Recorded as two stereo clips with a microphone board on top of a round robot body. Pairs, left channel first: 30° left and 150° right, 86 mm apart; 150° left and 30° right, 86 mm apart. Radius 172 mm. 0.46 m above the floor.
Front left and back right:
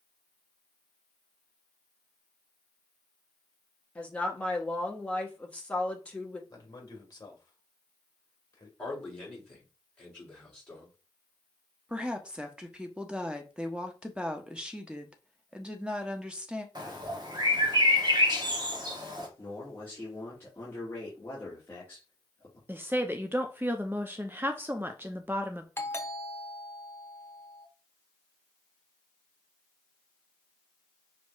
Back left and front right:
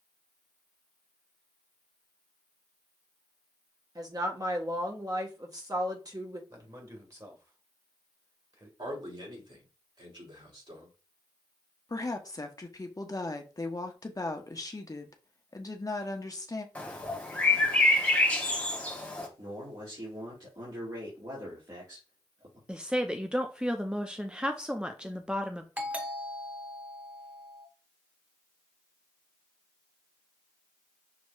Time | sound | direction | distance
4.0 | a woman speaking | 40° right | 1.6 m
6.5 | a man speaking | 5° right | 1.8 m
8.8 | a man speaking | 40° right | 4 m
11.9 | a woman speaking | 135° left | 1.1 m
16.8 | a bird | 135° right | 1.5 m
19.4 | a man speaking | 30° right | 2.5 m
22.7 | a woman speaking | 105° right | 0.8 m
25.8 | a doorbell | 25° left | 1.3 m